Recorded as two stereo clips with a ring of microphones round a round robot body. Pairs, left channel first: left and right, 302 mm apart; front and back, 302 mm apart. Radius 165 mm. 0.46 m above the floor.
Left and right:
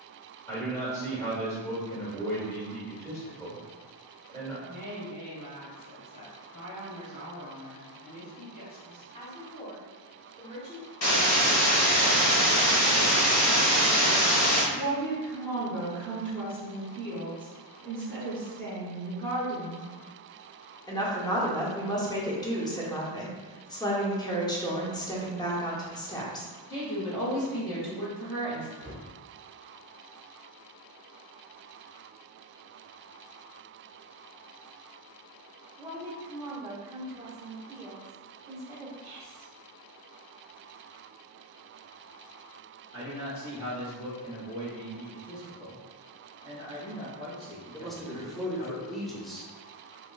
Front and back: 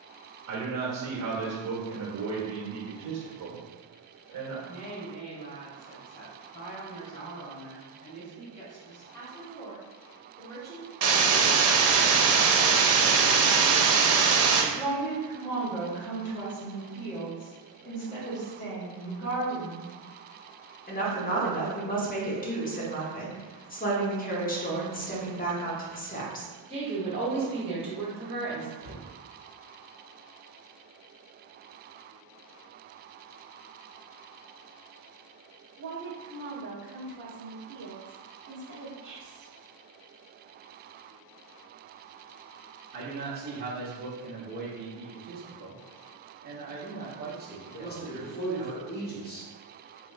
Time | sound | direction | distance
0.5 | a man speaking | 170° left | 1.3 m
4.7 | a woman speaking | 65° left | 1.9 m
9.1 | a woman speaking | 65° left | 1.1 m
11.0 | a hiss | 135° left | 0.7 m
14.7 | a woman speaking | 20° left | 1.4 m
20.9 | a woman speaking | 25° left | 0.8 m
26.7 | a woman speaking | 115° left | 1.6 m
28.8 | a cupboard door | 175° right | 1.6 m
35.8 | a woman speaking | 165° right | 0.8 m
39.0 | whispering | 175° left | 1.2 m
42.9 | a man speaking | 150° left | 1.1 m
47.7 | a man speaking | straight ahead | 0.7 m